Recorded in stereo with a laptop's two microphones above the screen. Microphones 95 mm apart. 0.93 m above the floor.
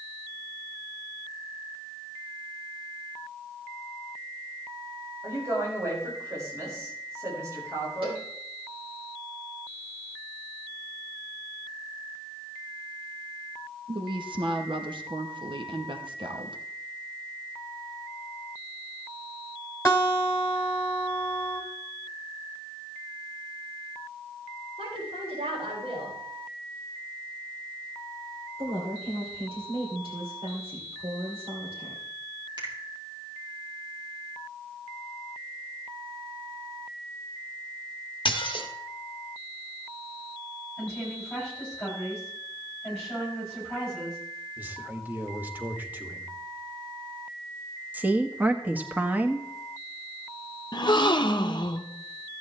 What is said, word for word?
"Are you going away for Christmas?" said Mister Calthorpe. Louise smiled rather scornfully, and Beth scowled. If I can find it out, I will. The lover cannot paint his maiden to his fancy, poor and solitary. Containing fresh discoveries and showing that surprises. This idea was torture to him. See, aren't these prime?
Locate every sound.
5.2 s a woman speaking: 30° right (ahead or behind), 5 m
8.0 s a cowbell: 65° right (ahead or behind), 2.5 m
13.9 s a woman speaking: 60° right (ahead or behind), 0.9 m
19.9 s a guitar: 25° left (ahead or behind), 2 m
24.8 s a woman speaking: 80° right, 5.5 m
28.6 s a woman speaking: 75° right (ahead or behind), 2.5 m
32.6 s a finger snap: 50° right (ahead or behind), 2 m
38.2 s dishes clattering: 60° left (ahead or behind), 0.9 m
40.8 s a woman speaking: 10° left (ahead or behind), 7 m
44.6 s a man speaking: 20° right (ahead or behind), 1.7 m
47.9 s a woman speaking: 15° right (ahead or behind), 1.2 m
50.7 s a gasp: 50° left (ahead or behind), 0.7 m